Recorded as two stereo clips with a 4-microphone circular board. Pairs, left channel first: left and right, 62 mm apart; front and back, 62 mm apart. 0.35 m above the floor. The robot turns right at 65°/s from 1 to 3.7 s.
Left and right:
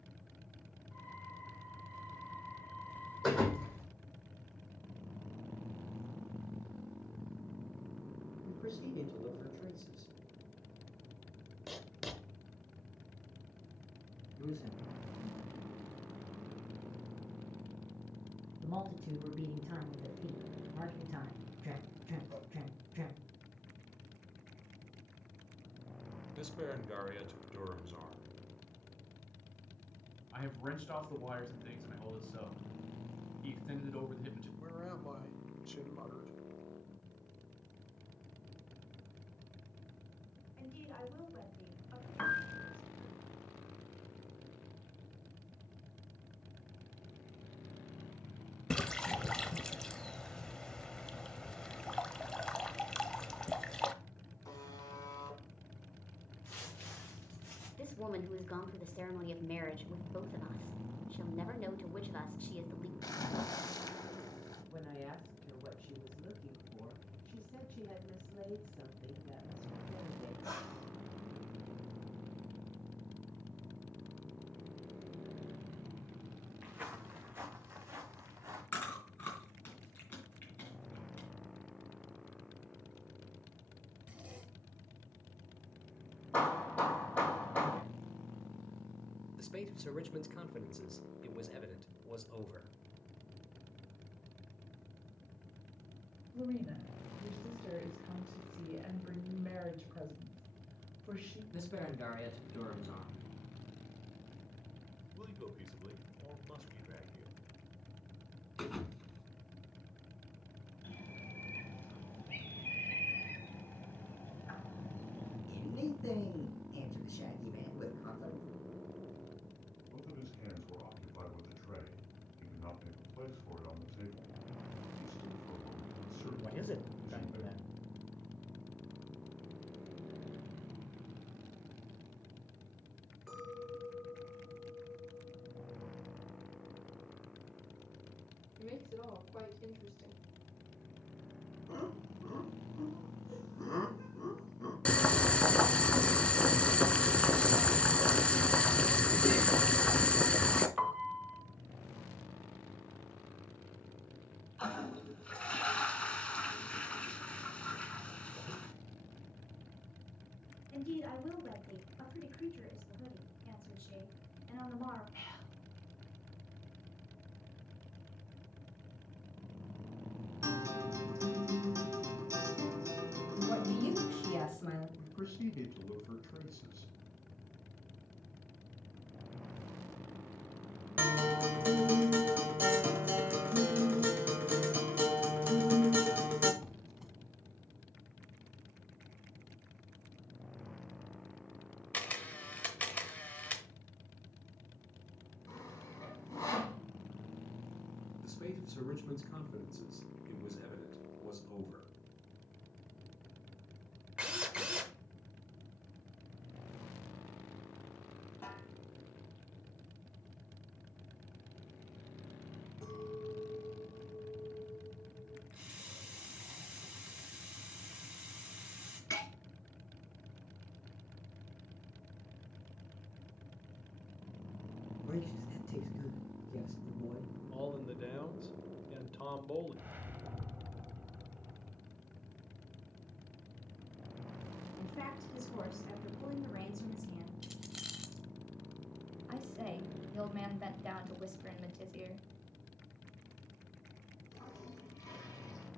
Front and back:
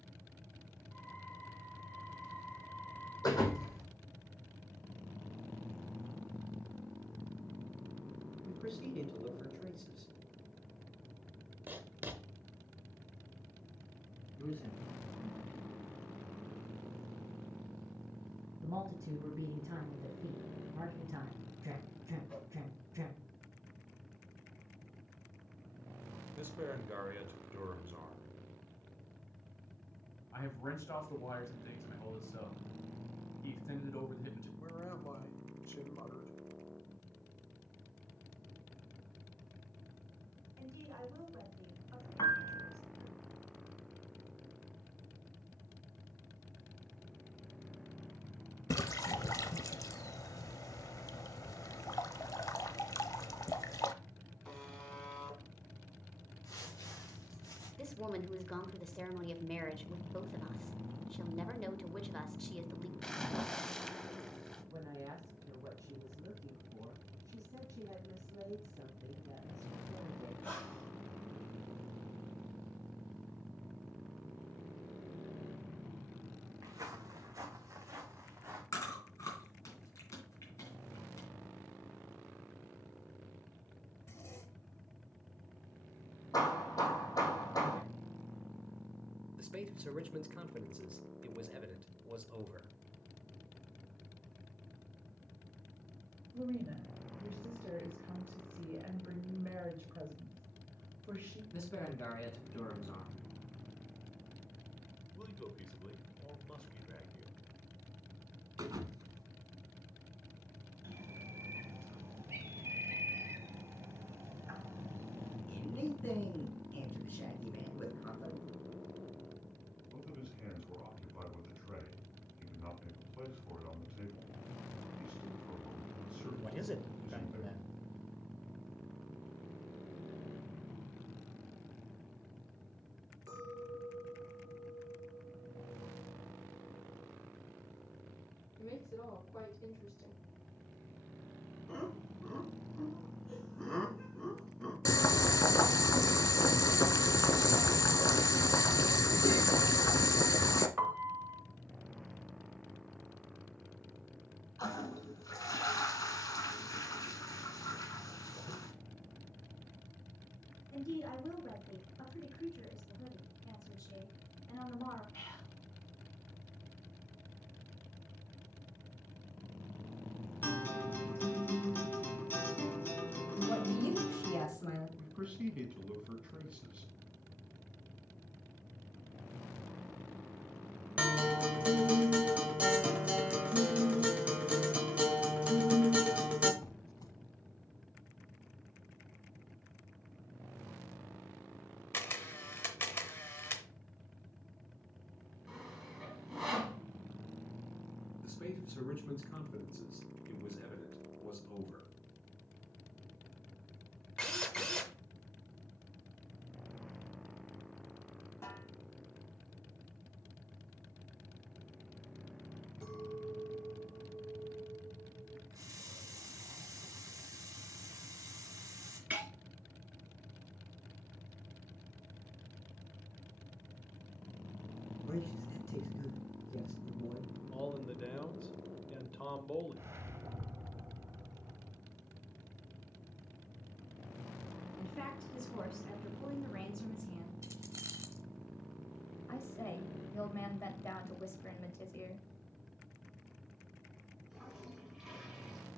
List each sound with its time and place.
3.2 s a thud: straight ahead, 5 m; by 3.9 s 30° left, 5 m
8.4 s a man speaking: 80° left, 3.5 m
11.7 s writing: straight behind, 0.8 m
14.4 s a man speaking: 60° left, 2.5 m
18.6 s a man speaking: 155° right, 1.8 m
22.3 s a whoosh: 75° right, 2.5 m
26.4 s a man speaking: 165° right, 1.1 m
30.3 s a man speaking: 20° left, 2 m
34.6 s a woman speaking: 5° left, 1.1 m
40.6 s a woman speaking: 150° left, 3 m
42.2 s a piano: 20° left, 1.2 m
48.7 s a splash: 10° left, 0.5 m
54.5 s a buzzer: 75° left, 2.5 m
56.4 s footsteps: 30° left, 3.5 m
57.8 s a woman speaking: 75° left, 1.1 m
63.0 s a splash: 80° left, 0.5 m
64.7 s a woman speaking: 160° left, 2 m
70.4 s breathing: 65° left, 4 m
76.6 s footsteps: 165° right, 2.0 m; by 78.6 s 130° right, 2 m
78.7 s chewing: 35° left, 3.5 m
84.0 s a zipper: 30° right, 1.1 m
86.3 s hammering: 20° left, 3 m
89.4 s a man speaking: 155° left, 0.8 m
96.3 s a woman speaking: 155° right, 1.7 m
101.5 s a man speaking: 45° left, 4.5 m
105.2 s a man speaking: 35° right, 1.1 m
108.6 s a thud: straight behind, 0.8 m
110.8 s a bird: 140° left, 1.5 m
115.5 s a man speaking: 55° left, 3.5 m
119.9 s a man speaking: 105° left, 3.5 m
126.4 s a man speaking: 90° left, 0.9 m
133.3 s a clink: straight behind, 2 m
138.6 s a woman speaking: 40° left, 3.5 m
141.7 s laughter: 75° left, 4 m
144.8 s boiling: 15° left, 0.7 m
150.8 s a piano: 155° right, 1.1 m
154.6 s a toilet flushing: 20° left, 1.0 m
160.7 s a woman speaking: 30° left, 4.5 m
165.1 s whispering: 45° left, 4.5 m
170.4 s a guitar: 55° right, 2 m
173.5 s a woman speaking: 35° left, 5 m
175.0 s a man speaking: 110° left, 2.5 m
181.0 s a guitar: 125° right, 1.5 m
186.6 s a squeak: 5° right, 0.5 m
191.9 s a camera shutter: 35° left, 0.9 m
195.5 s sawing: 95° left, 2.5 m
198.2 s a man speaking: 60° left, 4.5 m
204.2 s a drill: 55° right, 1.2 m
208.4 s a snare drum: 40° left, 1.7 m
212.8 s a clink: 80° left, 3.5 m
215.5 s a running tap: 165° right, 2.5 m
219.1 s breaking glass: 120° left, 1.5 m
225.1 s a man speaking: 40° left, 4.5 m
227.5 s a man speaking: 40° left, 0.8 m
229.8 s a whoosh: 145° right, 0.8 m
234.8 s a woman speaking: 75° left, 4.5 m
237.4 s keys jangling: 175° right, 1.0 m
239.3 s a woman speaking: 20° right, 1.5 m
244.3 s a toilet flushing: 95° left, 4 m